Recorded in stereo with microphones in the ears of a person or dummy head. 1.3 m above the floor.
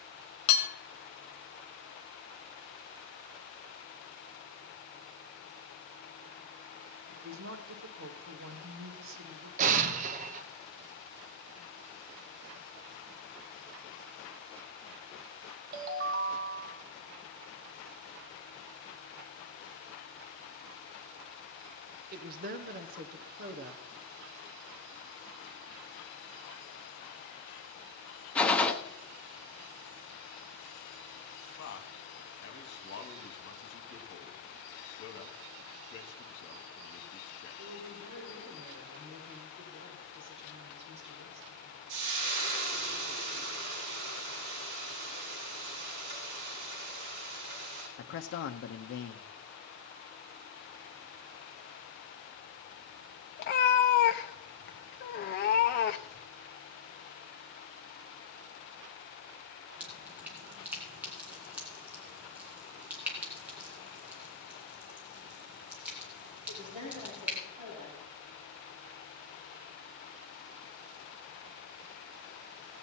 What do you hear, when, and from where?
0.5 s dishes clattering: 70° left (ahead or behind), 1.3 m
7.1 s a woman speaking: 70° right (ahead or behind), 1.4 m
9.6 s an explosion: 45° right (ahead or behind), 0.9 m
15.7 s a ringtone: 50° right (ahead or behind), 1.0 m
22.1 s a woman speaking: 45° right (ahead or behind), 0.7 m
28.4 s a gunshot: 10° left (ahead or behind), 0.8 m
31.6 s a man speaking: 60° left (ahead or behind), 1.9 m
37.6 s a woman speaking: 35° right (ahead or behind), 4 m
41.9 s frying: 65° right (ahead or behind), 6.5 m
48.0 s a man speaking: 65° left (ahead or behind), 0.6 m
53.4 s a cat meowing: 45° left (ahead or behind), 0.6 m
59.8 s dripping: 10° right (ahead or behind), 1.9 m
66.5 s a woman speaking: 30° right (ahead or behind), 7 m